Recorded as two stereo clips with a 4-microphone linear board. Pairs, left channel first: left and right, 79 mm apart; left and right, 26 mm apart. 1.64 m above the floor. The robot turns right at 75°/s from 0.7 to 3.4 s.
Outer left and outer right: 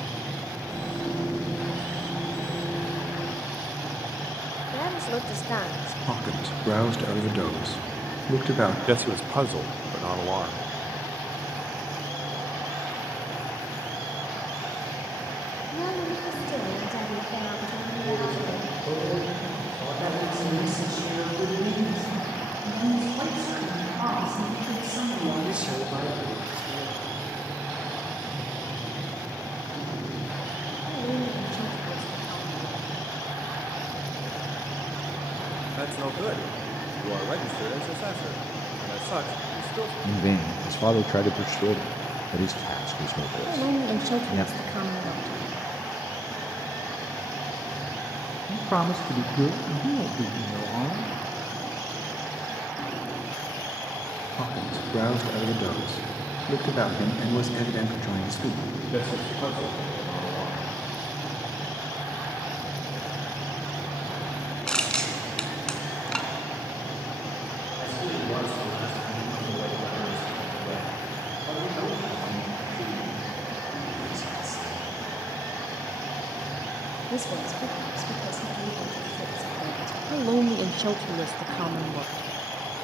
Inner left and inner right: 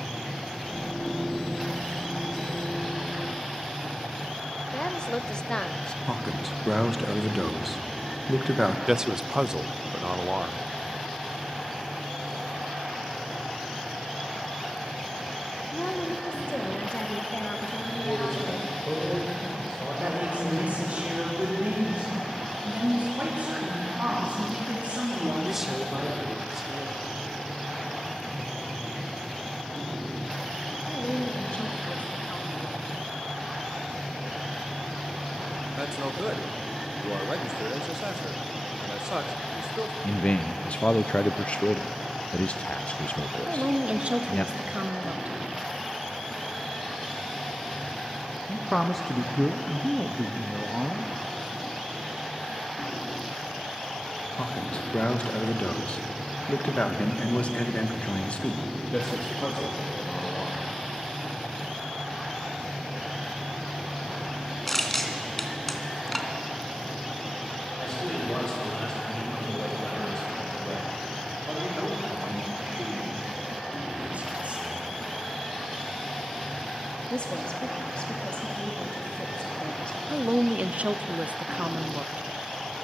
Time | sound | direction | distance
4.7 | a woman speaking | 35° left (ahead or behind) | 0.5 m
6.0 | a man speaking | centre (ahead or behind) | 1.4 m
8.9 | a man speaking | 25° right (ahead or behind) | 0.6 m
15.7 | a woman speaking | 50° left (ahead or behind) | 1.9 m
17.8 | a man speaking | 15° left (ahead or behind) | 7.5 m
20.0 | a woman speaking | 70° right (ahead or behind) | 4 m
25.4 | a man speaking | 15° right (ahead or behind) | 4 m
30.9 | a woman speaking | 65° left (ahead or behind) | 3 m
35.8 | a man speaking | 25° right (ahead or behind) | 1.4 m
40.0 | a man speaking | 50° left (ahead or behind) | 0.6 m
43.5 | a woman speaking | 50° right (ahead or behind) | 1.7 m
48.5 | a man speaking | 15° left (ahead or behind) | 1.0 m
54.4 | a man speaking | 50° left (ahead or behind) | 2.0 m
58.9 | a man speaking | 20° left (ahead or behind) | 2.5 m
64.7 | crushing | 10° left (ahead or behind) | 2.5 m
67.8 | a man speaking | 30° left (ahead or behind) | 9.5 m
71.4 | a man speaking | 50° right (ahead or behind) | 5.5 m
77.1 | a woman speaking | 50° left (ahead or behind) | 2.5 m
80.1 | a woman speaking | 65° right (ahead or behind) | 0.5 m